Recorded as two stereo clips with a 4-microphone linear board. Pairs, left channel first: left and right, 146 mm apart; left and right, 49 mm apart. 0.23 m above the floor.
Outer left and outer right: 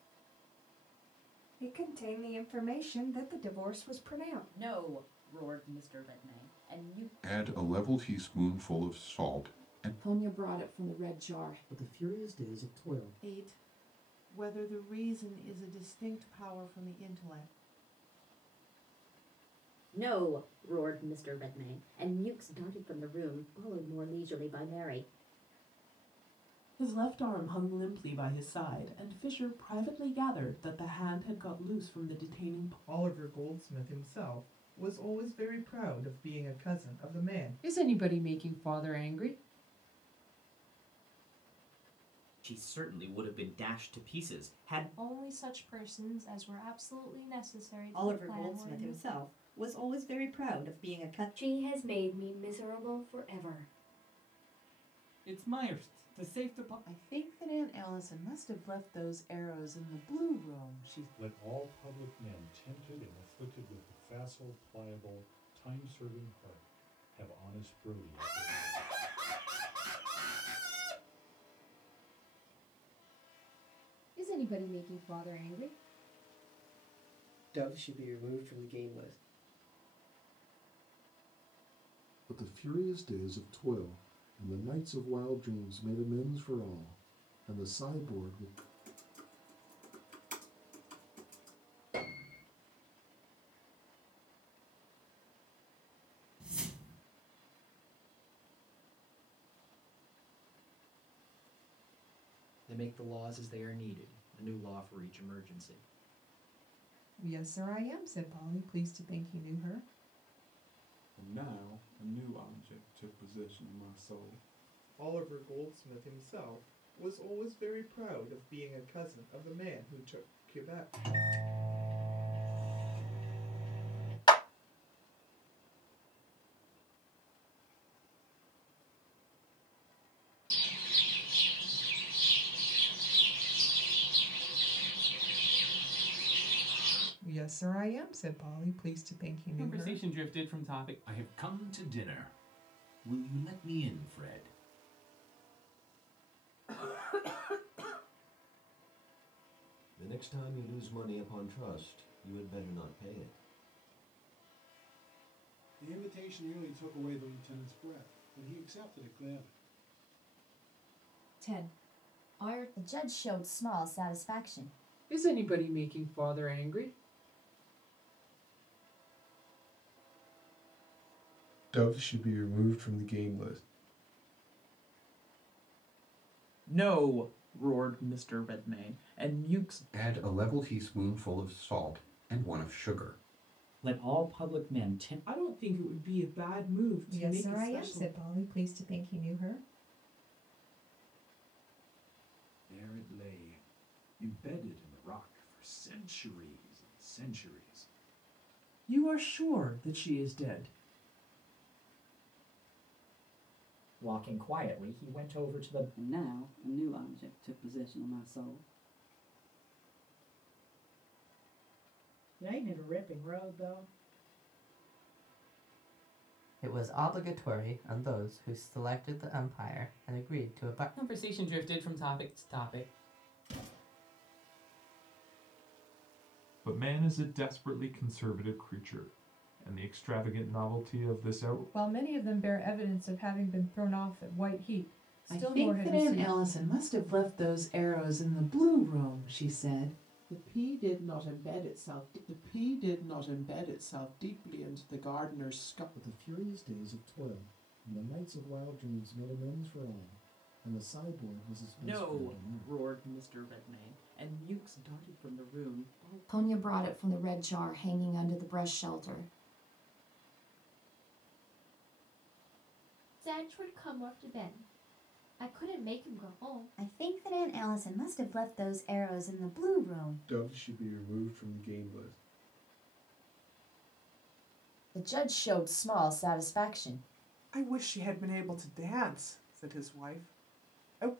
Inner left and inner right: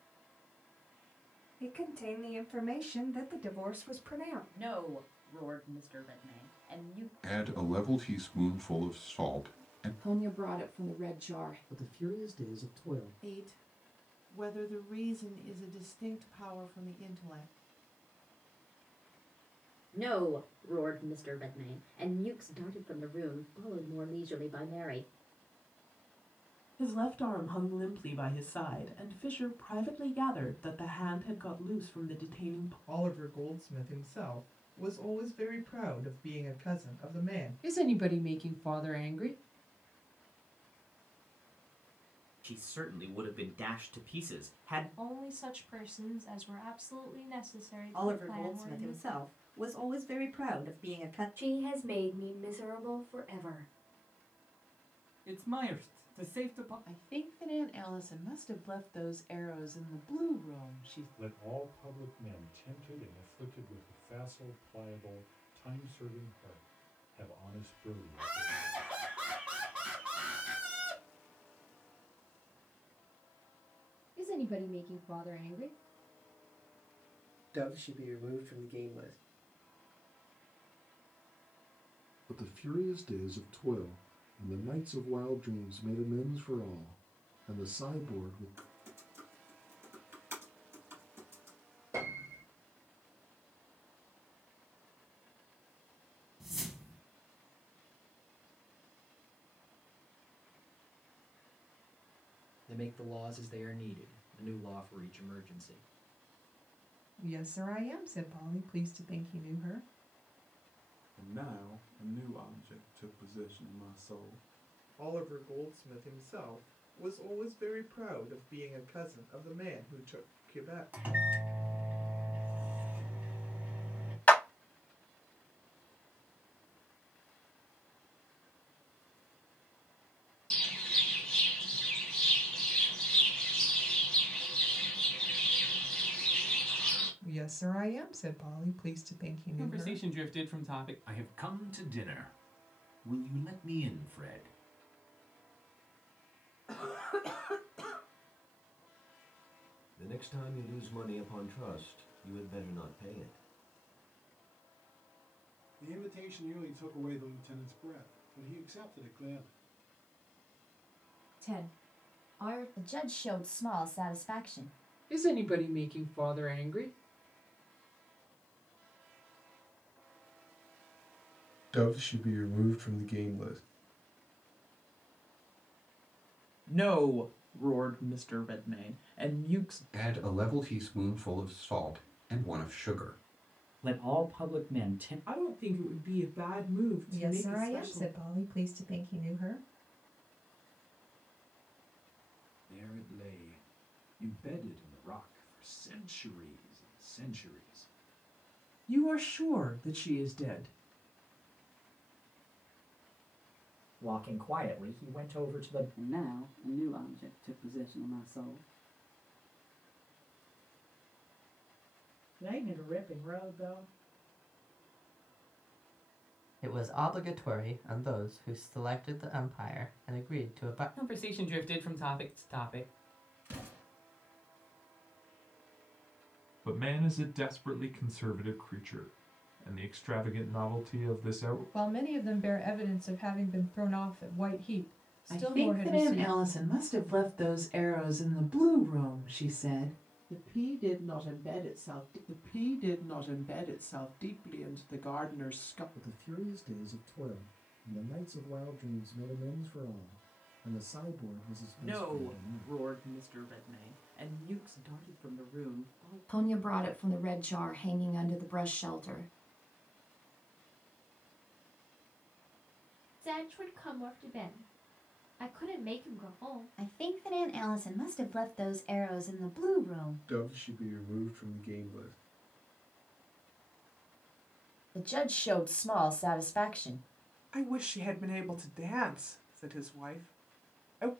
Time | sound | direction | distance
1.6 | a woman speaking | 15° left (ahead or behind) | 2 m
4.5 | a woman speaking | 30° right (ahead or behind) | 1.1 m
7.2 | a man speaking | centre (ahead or behind) | 1.0 m
10.0 | a woman speaking | 25° right (ahead or behind) | 2.5 m
11.7 | a man speaking | 20° right (ahead or behind) | 3 m
13.2 | a woman speaking | 5° right (ahead or behind) | 1.5 m
19.9 | a woman speaking | 15° right (ahead or behind) | 2.5 m
26.8 | a woman speaking | 30° left (ahead or behind) | 1.7 m
32.9 | a woman speaking | 10° right (ahead or behind) | 3 m
37.6 | a woman speaking | centre (ahead or behind) | 1.0 m
42.4 | a man speaking | 45° right (ahead or behind) | 1.8 m
45.0 | a woman speaking | 25° right (ahead or behind) | 1.5 m
47.9 | a woman speaking | 50° right (ahead or behind) | 1.6 m
51.4 | a woman speaking | 55° right (ahead or behind) | 3.5 m
55.3 | a man speaking | 50° right (ahead or behind) | 1.4 m
56.9 | a woman speaking | 20° left (ahead or behind) | 1.2 m
61.2 | a man speaking | 50° right (ahead or behind) | 3.5 m
68.1 | laughter | 25° right (ahead or behind) | 2.0 m
74.2 | a woman speaking | 30° right (ahead or behind) | 2.5 m
77.5 | a man speaking | 55° right (ahead or behind) | 2.5 m
82.3 | a man speaking | 30° right (ahead or behind) | 1.9 m
88.6 | typing on a keyboard | 60° right (ahead or behind) | 3 m
91.9 | a piano | 80° right | 1.6 m
96.4 | a whoosh | 5° right (ahead or behind) | 0.8 m
102.7 | a man speaking | centre (ahead or behind) | 2 m
107.2 | a woman speaking | 30° right (ahead or behind) | 1.2 m
111.2 | a man speaking | 65° right (ahead or behind) | 2.5 m
115.0 | a woman speaking | 60° right (ahead or behind) | 2.5 m
120.9 | a microwave | 40° right (ahead or behind) | 1.3 m
124.3 | a clap | 30° left (ahead or behind) | 0.9 m
130.5 | a bird | 10° left (ahead or behind) | 2.5 m
137.2 | a woman speaking | centre (ahead or behind) | 1.1 m
139.6 | a man speaking | 10° right (ahead or behind) | 1.2 m
141.1 | a man speaking | 40° right (ahead or behind) | 1.5 m
146.7 | a cough | 10° left (ahead or behind) | 1.2 m
150.0 | a man speaking | 35° left (ahead or behind) | 1.6 m
155.8 | a man speaking | 55° right (ahead or behind) | 2.0 m
161.4 | a woman speaking | 45° right (ahead or behind) | 2.5 m
162.8 | a woman speaking | 25° left (ahead or behind) | 1.2 m
165.1 | a woman speaking | 15° right (ahead or behind) | 3 m
171.7 | a man speaking | 5° right (ahead or behind) | 1.5 m
176.7 | a woman speaking | centre (ahead or behind) | 1.4 m
179.9 | a man speaking | 20° right (ahead or behind) | 1.4 m
183.8 | a man speaking | 40° right (ahead or behind) | 1.3 m
185.3 | a woman speaking | 45° right (ahead or behind) | 1.8 m
187.1 | a woman speaking | 55° right (ahead or behind) | 3.5 m
192.7 | a man speaking | centre (ahead or behind) | 2.5 m
198.9 | a woman speaking | 15° left (ahead or behind) | 1.5 m
204.0 | a man speaking | 60° right (ahead or behind) | 3 m
206.0 | a man speaking | 40° right (ahead or behind) | 2.5 m
212.4 | a man speaking | 35° right (ahead or behind) | 3 m
216.6 | a man speaking | 20° right (ahead or behind) | 1.4 m
221.0 | a man speaking | 30° left (ahead or behind) | 1.2 m
223.4 | an explosion | 55° right (ahead or behind) | 3.5 m
226.7 | a man speaking | 15° right (ahead or behind) | 1.7 m
231.7 | a woman speaking | 15° left (ahead or behind) | 1.2 m
235.3 | a woman speaking | 30° right (ahead or behind) | 1.8 m
240.3 | a woman speaking | 25° right (ahead or behind) | 1.9 m
242.3 | a woman speaking | 30° left (ahead or behind) | 1.6 m
245.9 | a man speaking | 65° right (ahead or behind) | 2.5 m
251.8 | a woman speaking | 40° right (ahead or behind) | 1.6 m
256.3 | a woman speaking | 25° left (ahead or behind) | 1.6 m
263.2 | a woman speaking | 30° right (ahead or behind) | 1.1 m
266.8 | a woman speaking | 20° left (ahead or behind) | 0.9 m
270.3 | a man speaking | 55° right (ahead or behind) | 3.5 m
274.9 | a woman speaking | 25° left (ahead or behind) | 1.0 m
277.5 | a woman speaking | 25° right (ahead or behind) | 1.0 m